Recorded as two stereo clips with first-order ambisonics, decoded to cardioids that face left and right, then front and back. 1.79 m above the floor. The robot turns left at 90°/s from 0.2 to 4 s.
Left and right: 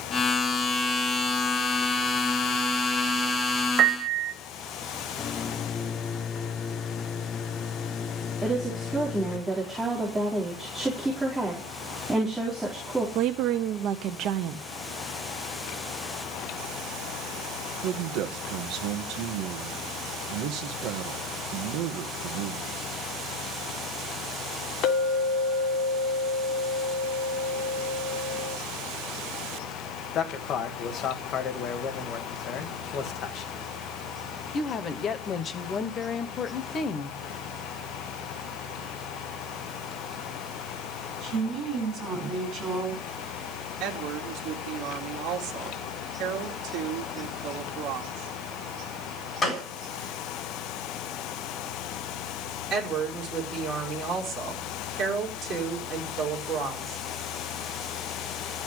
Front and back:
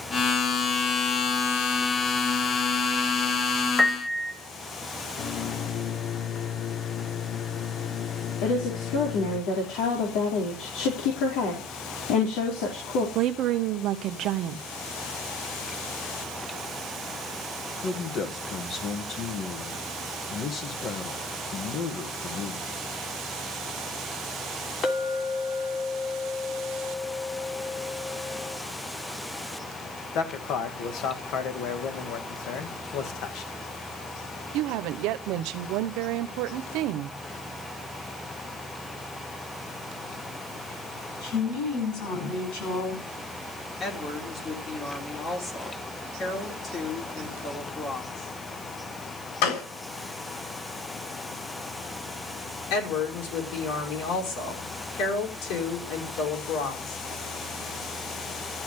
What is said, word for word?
It is extraordinary that a child of that age should keep her head and show such cool, laboring like a giant. Living death comes home to you, and this is battle, murder for me. Doctor Clark, who was soft-hearted where women were concerned, was touched. You haven't yet mentioned one very important thing. Canadians aren't neutral. Edward is with the army also. Harold, too, and Philip Ross. Edward was with the army also. Harold, too, and Philip Ross.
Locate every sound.
3.8 s a piano: 80° right, 1.1 m; by 4.3 s 100° right, 1.1 m
5.2 s a microwave: 35° left, 0.6 m
8.4 s a woman speaking: 10° right, 4.5 m
13.2 s a woman speaking: 130° right, 1.1 m
17.8 s a man speaking: 55° right, 1.9 m
24.8 s a clink: 55° left, 3 m
30.1 s a man speaking: 40° left, 1.9 m
34.5 s a woman speaking: 155° left, 1.1 m
41.2 s a woman speaking: 35° right, 10 m
43.8 s a woman speaking: 65° right, 2.5 m
49.4 s a gunshot: 10° left, 7 m
52.7 s a woman speaking: 25° right, 5.5 m